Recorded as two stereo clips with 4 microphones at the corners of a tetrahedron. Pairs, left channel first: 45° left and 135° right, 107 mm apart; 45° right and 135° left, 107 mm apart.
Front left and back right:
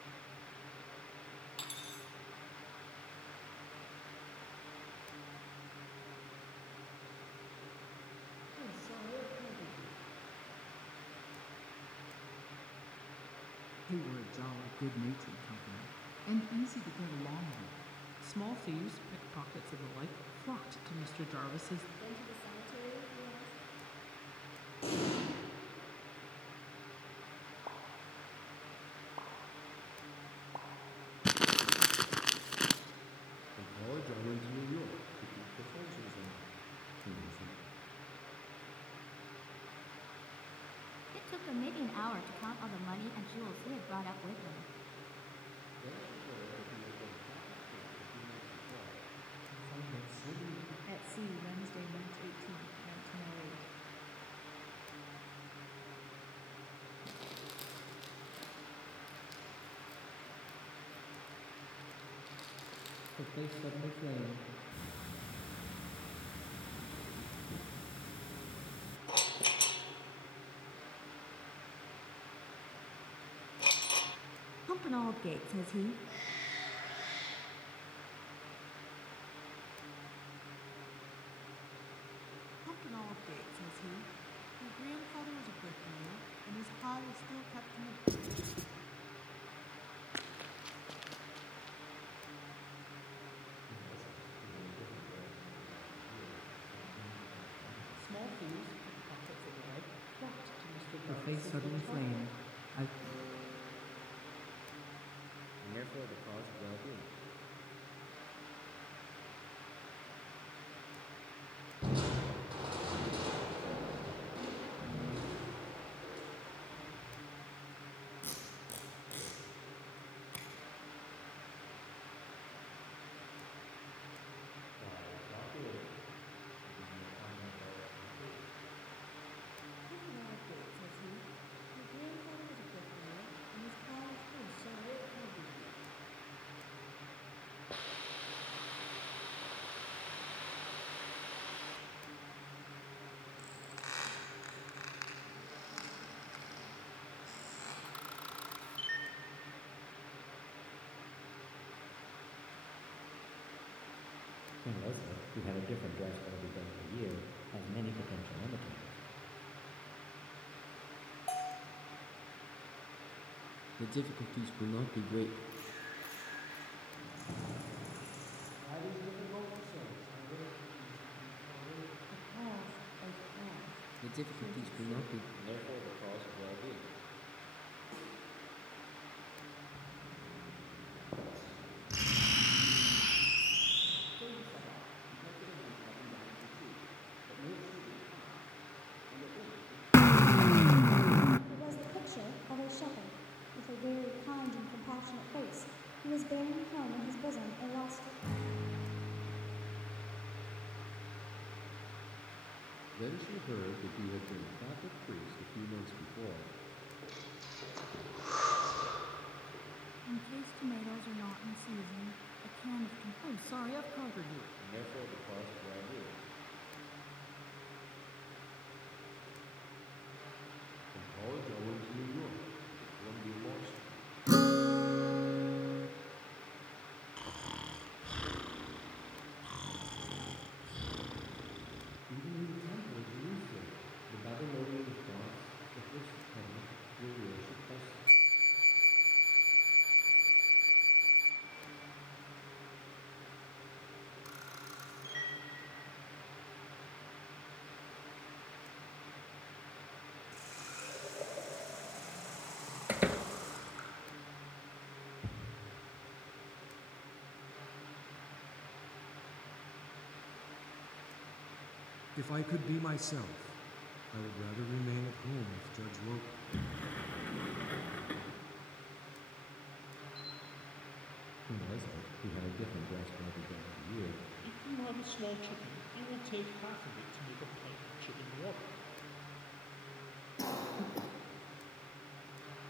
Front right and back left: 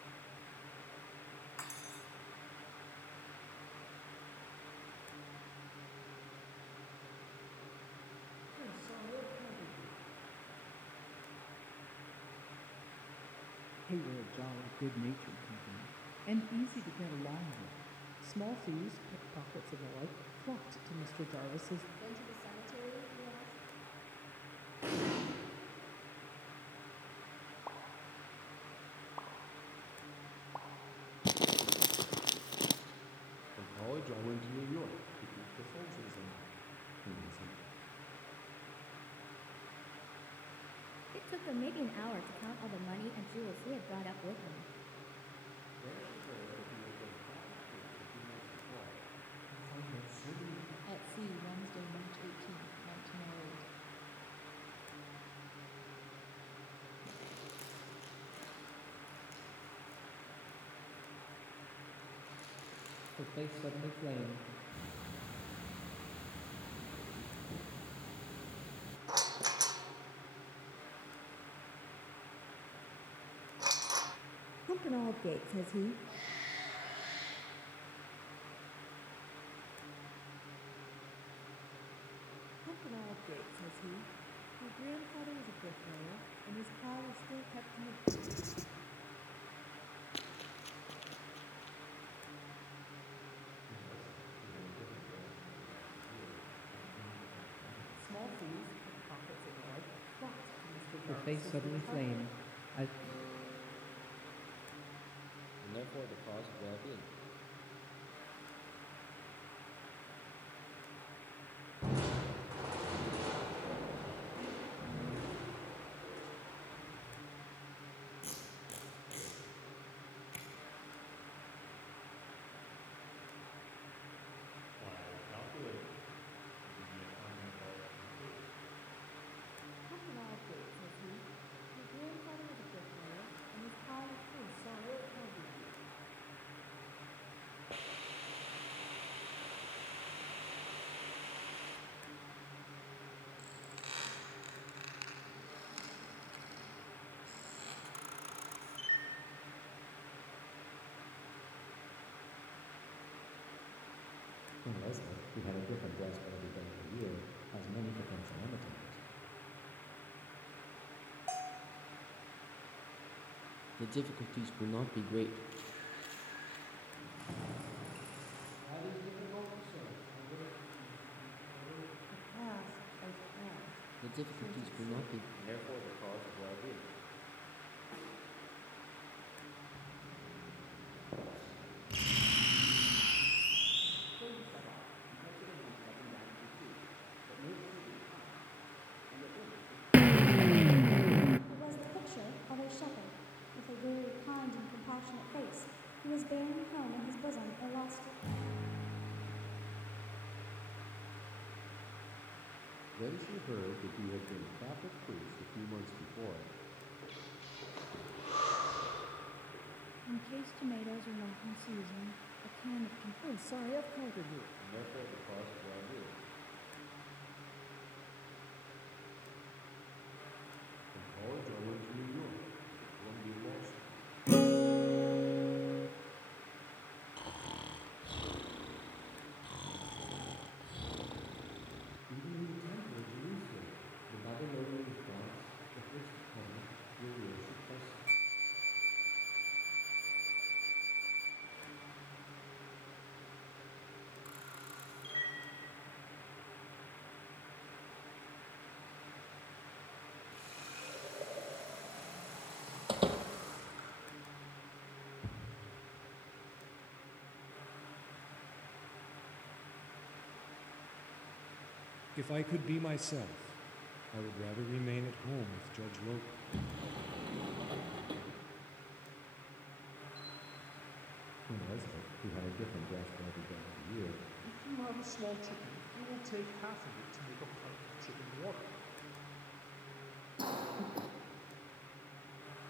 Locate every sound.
1.6 s cutlery clinking: 20° left, 2.5 m
8.6 s a man speaking: 100° left, 4.5 m
13.9 s a woman speaking: 15° left, 1.4 m
18.2 s a woman speaking: 140° left, 1.4 m
22.0 s a woman speaking: 75° left, 4.5 m
24.8 s an explosion: 70° left, 7 m
27.7 s a pop: 130° right, 4 m
31.2 s crumpling: 35° right, 0.6 m
33.6 s a man speaking: 30° left, 2.5 m
35.2 s a man speaking: 140° right, 4.5 m
41.1 s a woman speaking: 10° right, 1.6 m
45.8 s a man speaking: 130° right, 5 m
49.5 s a man speaking: 70° right, 5 m
50.9 s a woman speaking: 70° right, 3 m
57.0 s crumpling: 45° right, 5.5 m
63.2 s a man speaking: 40° left, 2.5 m
64.7 s ticking: 35° left, 1.2 m
69.1 s a rattle: 85° left, 0.6 m
74.7 s a woman speaking: 35° right, 1.1 m
76.1 s a shout: 105° left, 4.5 m
82.7 s a woman speaking: 135° left, 1.6 m
88.1 s writing: 110° right, 1.2 m
90.1 s running footsteps: 65° right, 2.5 m; by 91.8 s 35° right, 3.5 m
93.7 s a man speaking: 35° left, 9 m
98.0 s a woman speaking: 155° right, 4.5 m
101.1 s a man speaking: 120° right, 1.5 m
103.0 s a guitar: 75° right, 8.5 m
105.6 s a man speaking: 80° right, 2.5 m
111.8 s crushing: 170° right, 7.5 m
118.2 s tape being pulled: 25° right, 4 m
124.8 s a man speaking: 45° left, 7 m
129.9 s a woman speaking: 25° left, 2.5 m
134.3 s a man speaking: 20° left, 3.5 m
137.7 s a hiss: 120° left, 3 m
143.4 s a squeak: 105° left, 7 m
147.8 s a camera shutter: 125° left, 1.5 m
154.7 s a man speaking: 30° right, 4 m
161.3 s a bell: 65° left, 2 m
163.8 s a man speaking: 40° left, 1.9 m
165.5 s a camera shutter: 170° left, 6.5 m
167.0 s keys jangling: 40° left, 6.5 m
168.6 s a man speaking: 170° left, 8 m
172.1 s a woman speaking: 105° right, 5 m
174.0 s a man speaking: 130° left, 2 m
175.3 s a man speaking: 120° right, 4.5 m
177.9 s a snare drum: 115° right, 8.5 m
179.8 s writing: 165° left, 8 m
184.2 s a man speaking: 175° left, 4.5 m
189.9 s a drill: 80° left, 0.5 m
191.5 s a woman speaking: 15° right, 3.5 m
198.2 s a guitar: 35° right, 8 m
203.0 s a man speaking: 80° left, 2.5 m
207.0 s breathing: 40° right, 6.5 m
210.1 s a woman speaking: 5° left, 1.1 m
213.2 s a man speaking: 20° right, 1.1 m
214.6 s a man speaking: 160° left, 4 m
220.9 s a man speaking: 145° left, 5 m
224.3 s a guitar: 100° right, 1.3 m
227.2 s snoring: 35° right, 0.7 m
232.1 s a man speaking: 40° right, 4 m
238.1 s a flute: 165° right, 0.6 m
244.2 s a camera shutter: 165° left, 5 m
250.3 s a running tap: 105° left, 6.5 m
252.9 s a door slam: 155° left, 1.7 m
255.2 s a thud: 85° right, 3.5 m
262.2 s a man speaking: 50° left, 1.5 m
266.3 s a sliding door: 115° left, 2.5 m
270.1 s a camera shutter: 140° left, 9 m
271.5 s a man speaking: 15° left, 2.5 m
274.4 s a man speaking: 75° left, 3.5 m
280.4 s a cough: 100° left, 3.5 m